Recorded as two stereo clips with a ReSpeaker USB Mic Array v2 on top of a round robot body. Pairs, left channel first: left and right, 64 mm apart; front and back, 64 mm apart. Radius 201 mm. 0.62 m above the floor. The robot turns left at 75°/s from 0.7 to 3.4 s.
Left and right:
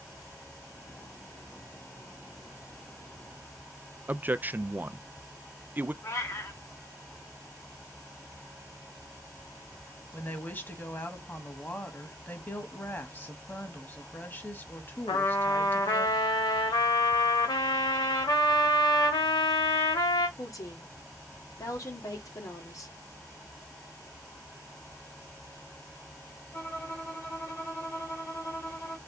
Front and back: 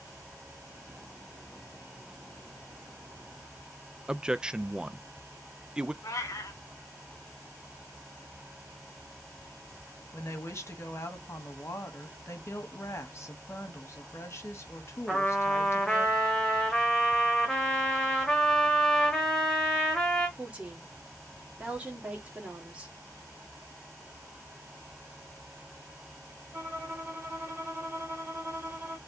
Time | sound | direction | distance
4.1 | a man speaking | 115° right | 0.6 m
6.0 | a cat meowing | 40° left | 0.9 m
10.1 | a woman speaking | 35° left | 1.8 m
15.1 | a trumpet | 85° left | 0.6 m
20.4 | a woman speaking | 110° left | 2 m
26.5 | a violin | 120° left | 2 m